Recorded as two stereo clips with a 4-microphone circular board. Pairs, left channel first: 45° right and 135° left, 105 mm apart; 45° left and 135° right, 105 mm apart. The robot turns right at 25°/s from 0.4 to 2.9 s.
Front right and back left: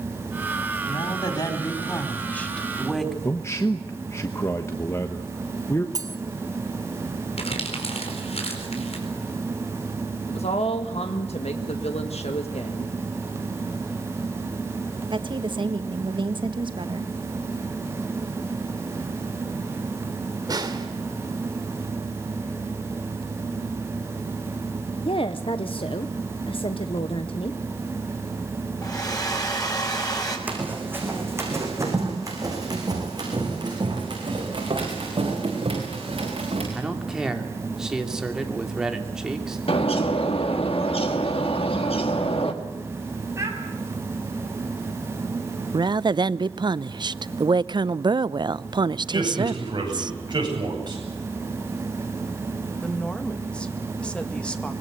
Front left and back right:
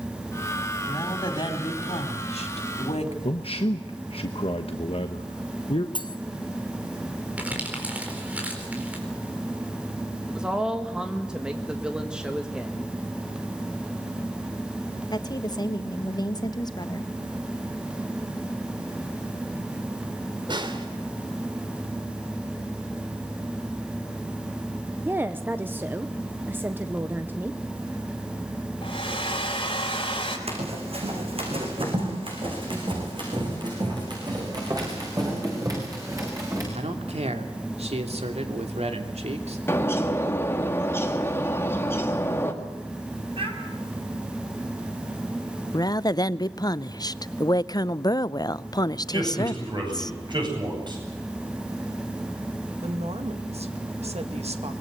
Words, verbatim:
Now that that becomes wake. Don't shoot, she cried to the ladder. We're... It was all hung to make the villains show his game. At tea the same evening, Levine said to his brother, "Yes, that is so," assented Lord Antony. I don't care, she asserted with reddened cheeks. Rather than be punished the way Colonel Burwell punished his servants. Yes, Mister President, just once. The Normans, said the Spock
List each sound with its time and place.
0.9 s a woman speaking: 10° right, 3.5 m; by 3.1 s 40° left, 3.5 m
3.2 s a man speaking: 20° left, 1.2 m
6.0 s cutlery clinking: 85° left, 1.3 m
7.4 s crumpling: 60° right, 4.5 m
10.3 s a woman speaking: 50° right, 1.7 m
15.1 s a woman speaking: 95° left, 1.6 m
20.5 s a snare drum: 175° right, 2.5 m
25.1 s a woman speaking: 65° right, 0.9 m
28.8 s a hair dryer: 10° left, 4.5 m
30.5 s running footsteps: 150° right, 6 m; by 36.6 s 165° left, 10 m
36.7 s a man speaking: 140° right, 3 m
39.7 s a bird: 20° right, 2 m
43.4 s a child speaking: 165° right, 7 m
45.7 s a woman speaking: 95° left, 0.5 m
49.1 s a man speaking: straight behind, 9.5 m
52.8 s a woman speaking: 125° right, 2.0 m